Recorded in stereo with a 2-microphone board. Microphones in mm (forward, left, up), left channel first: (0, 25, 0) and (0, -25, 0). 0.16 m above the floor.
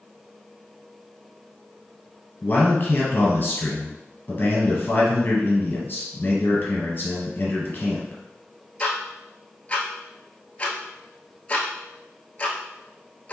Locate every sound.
2.4 s a man speaking: 45° left (ahead or behind), 1.7 m
8.8 s ticking: 25° left (ahead or behind), 0.8 m